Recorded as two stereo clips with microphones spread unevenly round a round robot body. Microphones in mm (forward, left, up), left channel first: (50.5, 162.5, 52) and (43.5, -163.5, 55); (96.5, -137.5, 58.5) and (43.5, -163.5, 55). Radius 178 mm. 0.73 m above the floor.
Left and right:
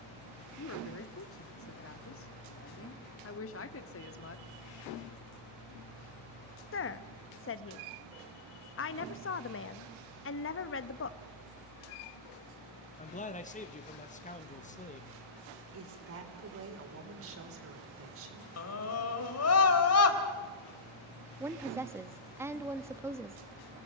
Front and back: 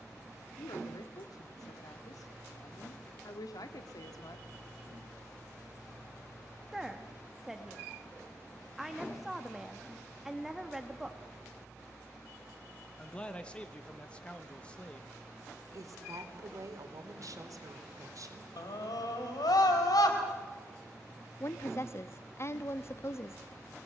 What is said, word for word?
You know everything, said Socrates. I wish I could say as much. Sir, said he, I never saw the man, and never read the book. I'm glad I saved you from that scoundrel's slave. Is that the way a woman shows her affection? One possesses, and one supposes.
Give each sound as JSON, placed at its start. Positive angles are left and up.
{"t": 0.6, "sound": "a woman speaking", "azimuth_deg": 40, "distance_m": 1.5}
{"t": 6.7, "sound": "a woman speaking", "azimuth_deg": 125, "distance_m": 0.9}
{"t": 13.0, "sound": "a man speaking", "azimuth_deg": 80, "distance_m": 1.2}
{"t": 15.7, "sound": "a woman speaking", "azimuth_deg": -140, "distance_m": 3.5}
{"t": 18.6, "sound": "a scream", "azimuth_deg": 45, "distance_m": 3.5}
{"t": 21.4, "sound": "a woman speaking", "azimuth_deg": -10, "distance_m": 1.2}